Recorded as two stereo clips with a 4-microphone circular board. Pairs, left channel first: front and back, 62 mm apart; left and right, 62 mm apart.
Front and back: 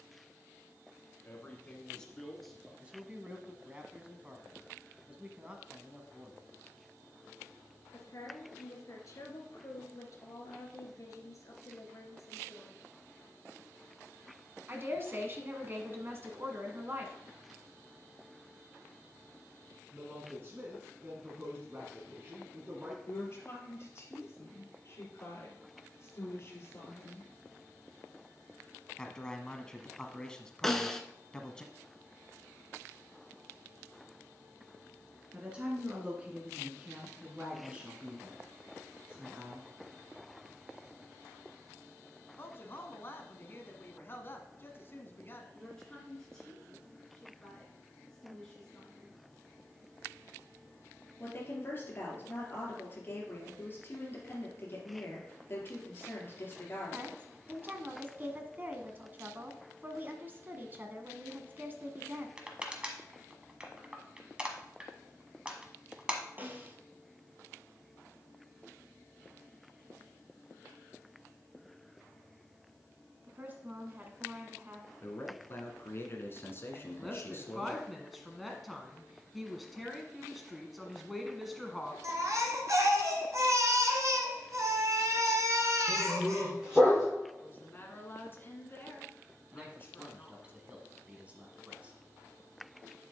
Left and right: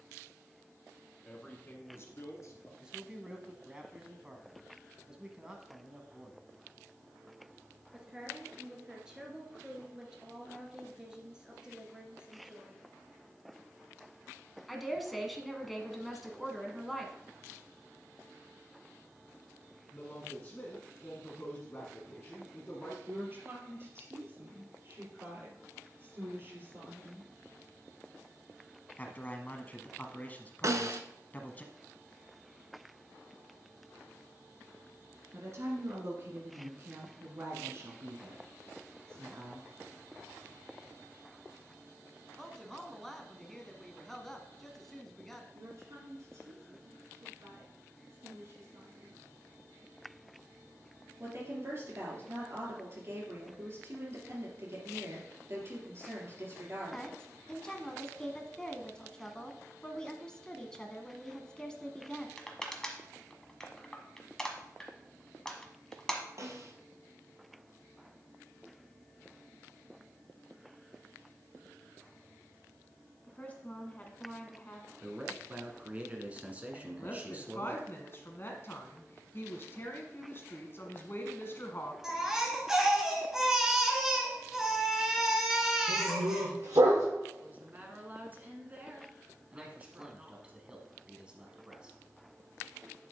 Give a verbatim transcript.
Everything was built. This will be roofed with rafters and tarpaulin, as we cannot find enough wood. The Prairie and with their terrible crew lived all our old visions of deliverance and joy. I dare say she never gave a domestic order in her life. Melanchthon Smith then proposed gratification with the right. We were trying to tease him, she cried, as soon as she saw him. After I monitored the operations progress, double check. By the time you are located in your camp, the wagon shall be there, said I. Folks at home will laugh when they hear that we were held up just as soon as we got it. You were trying to tease him, she cried, as soon as she saw him. What they conversed about was not audible to Gabriel, who was too independent to get near, though too concerned to disregard. But, in general, this gave us very little trouble, for we understood each other when we had scarcely begun. The first loan had four and a half. The red cloud created a sensation. Less than five minutes from that time, he was tearing through the streets on his way to Mister Hawks. Was the matter allowed to end there? Knife was flung out to the hilt of Rita's left breast.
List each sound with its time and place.
1.2 s a man speaking: 20° left, 1.6 m; by 2.7 s 95° left, 2.5 m
2.8 s a man speaking: 145° right, 1.3 m
7.9 s a woman speaking: 15° right, 2.5 m
14.7 s a woman speaking: straight behind, 1.4 m
19.9 s a man speaking: 140° left, 1.8 m
23.1 s a woman speaking: 45° right, 4 m
29.0 s a man speaking: 65° left, 1.1 m
30.6 s a snare drum: 85° right, 0.8 m
35.3 s a woman speaking: 115° right, 1.8 m
42.3 s a man speaking: 5° left, 1.2 m
45.5 s a woman speaking: 80° right, 2.5 m
51.2 s a woman speaking: 50° right, 4 m
56.9 s a woman speaking: 155° left, 1.2 m
62.4 s crushing: 145° left, 1.3 m
66.4 s a snare drum: 120° right, 1.6 m
73.2 s a woman speaking: 140° left, 1.6 m
75.0 s a man speaking: 30° right, 1.7 m
76.8 s a woman speaking: 90° left, 1.6 m
82.0 s a baby crying: 170° right, 1.6 m
85.9 s a dog barking: 100° right, 4 m
87.4 s a woman speaking: 40° right, 2.0 m
89.5 s a man speaking: 145° right, 1.2 m